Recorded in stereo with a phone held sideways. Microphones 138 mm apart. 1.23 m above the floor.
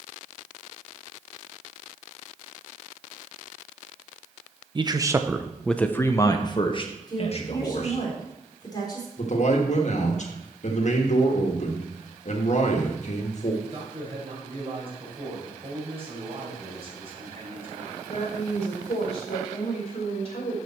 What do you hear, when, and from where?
4.8 s a man speaking: 35° right (ahead or behind), 0.8 m; by 8.0 s 50° left (ahead or behind), 1.8 m
7.1 s a woman speaking: 30° left (ahead or behind), 3.5 m
9.2 s a man speaking: 55° left (ahead or behind), 1.8 m
13.6 s a man speaking: 45° right (ahead or behind), 5 m
18.1 s a woman speaking: 45° left (ahead or behind), 3.5 m